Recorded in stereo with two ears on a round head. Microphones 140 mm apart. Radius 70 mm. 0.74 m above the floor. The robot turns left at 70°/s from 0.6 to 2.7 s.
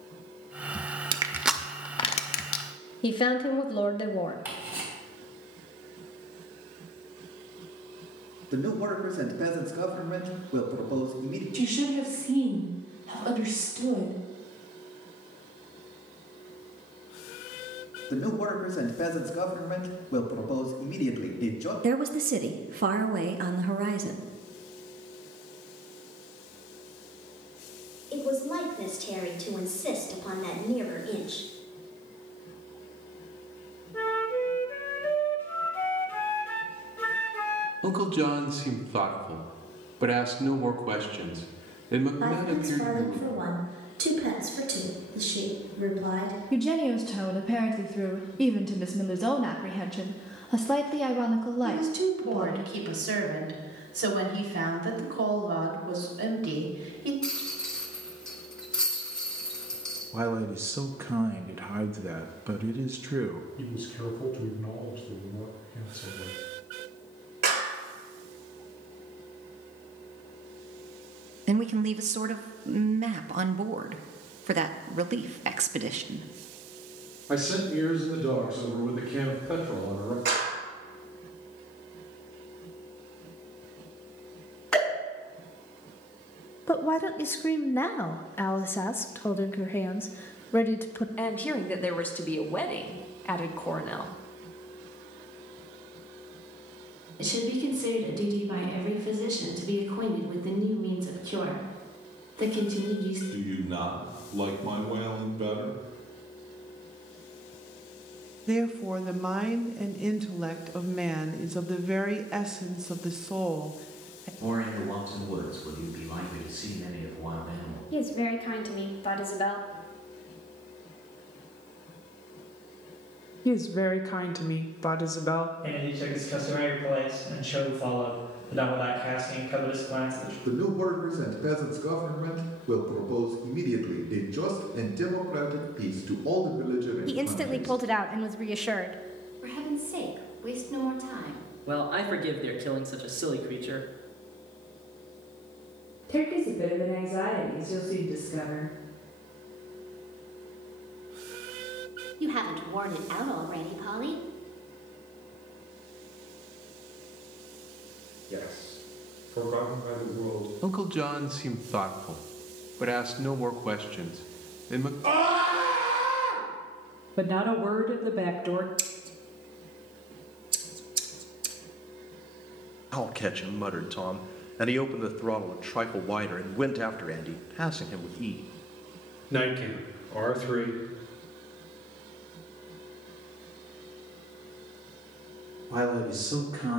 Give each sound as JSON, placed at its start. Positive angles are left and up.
{"t": 1.1, "sound": "crushing", "side_deg": -30, "distance_m": 0.7}
{"t": 3.0, "sound": "a woman speaking", "side_deg": 30, "distance_m": 0.8}
{"t": 4.5, "sound": "ticking", "side_deg": -15, "distance_m": 4.0}
{"t": 8.5, "sound": "a man speaking", "side_deg": -50, "distance_m": 1.4}
{"t": 11.5, "sound": "a woman speaking", "side_deg": -55, "distance_m": 4.0}
{"t": 18.1, "sound": "a man speaking", "side_deg": 45, "distance_m": 1.4}
{"t": 21.8, "sound": "a woman speaking", "side_deg": -55, "distance_m": 0.7}
{"t": 28.1, "sound": "a woman speaking", "side_deg": 5, "distance_m": 3.5}
{"t": 33.9, "sound": "a flute", "side_deg": 10, "distance_m": 1.1}
{"t": 37.8, "sound": "a man speaking", "side_deg": -35, "distance_m": 1.2}
{"t": 42.2, "sound": "a woman speaking", "side_deg": -75, "distance_m": 4.5}
{"t": 46.5, "sound": "a woman speaking", "side_deg": 0, "distance_m": 0.7}
{"t": 51.6, "sound": "a woman speaking", "side_deg": -80, "distance_m": 3.0}
{"t": 57.2, "sound": "a rattle", "side_deg": 5, "distance_m": 1.8}
{"t": 60.1, "sound": "a man speaking", "side_deg": -15, "distance_m": 0.6}
{"t": 63.6, "sound": "a man speaking", "side_deg": 10, "distance_m": 4.0}
{"t": 67.4, "sound": "a clap", "side_deg": -65, "distance_m": 3.0}
{"t": 71.5, "sound": "a woman speaking", "side_deg": -40, "distance_m": 0.7}
{"t": 77.3, "sound": "a man speaking", "side_deg": -5, "distance_m": 1.8}
{"t": 80.2, "sound": "a clap", "side_deg": -85, "distance_m": 5.0}
{"t": 84.7, "sound": "a pop", "side_deg": 5, "distance_m": 4.5}
{"t": 86.7, "sound": "a woman speaking", "side_deg": 15, "distance_m": 0.5}
{"t": 91.2, "sound": "a woman speaking", "side_deg": 10, "distance_m": 0.9}
{"t": 97.2, "sound": "a woman speaking", "side_deg": -25, "distance_m": 2.5}
{"t": 103.3, "sound": "a man speaking", "side_deg": -35, "distance_m": 2.5}
{"t": 108.5, "sound": "a woman speaking", "side_deg": -5, "distance_m": 0.6}
{"t": 114.4, "sound": "a man speaking", "side_deg": -15, "distance_m": 2.0}
{"t": 117.9, "sound": "a woman speaking", "side_deg": 35, "distance_m": 1.2}
{"t": 123.5, "sound": "a woman speaking", "side_deg": 20, "distance_m": 0.6}
{"t": 125.6, "sound": "a man speaking", "side_deg": 0, "distance_m": 4.0}
{"t": 130.4, "sound": "a man speaking", "side_deg": -65, "distance_m": 2.0}
{"t": 137.1, "sound": "a woman speaking", "side_deg": 0, "distance_m": 0.5}
{"t": 139.4, "sound": "a woman speaking", "side_deg": -15, "distance_m": 2.5}
{"t": 141.7, "sound": "a man speaking", "side_deg": -55, "distance_m": 1.7}
{"t": 146.1, "sound": "a woman speaking", "side_deg": 20, "distance_m": 3.5}
{"t": 152.2, "sound": "a woman speaking", "side_deg": -35, "distance_m": 1.2}
{"t": 158.3, "sound": "a man speaking", "side_deg": -45, "distance_m": 3.0}
{"t": 160.6, "sound": "a man speaking", "side_deg": -5, "distance_m": 0.6}
{"t": 165.0, "sound": "a scream", "side_deg": -40, "distance_m": 3.0}
{"t": 167.2, "sound": "a woman speaking", "side_deg": -20, "distance_m": 0.9}
{"t": 168.8, "sound": "scissors", "side_deg": -30, "distance_m": 0.7}
{"t": 172.9, "sound": "a man speaking", "side_deg": 5, "distance_m": 0.6}
{"t": 179.3, "sound": "a man speaking", "side_deg": 0, "distance_m": 3.0}
{"t": 185.7, "sound": "a man speaking", "side_deg": -25, "distance_m": 2.0}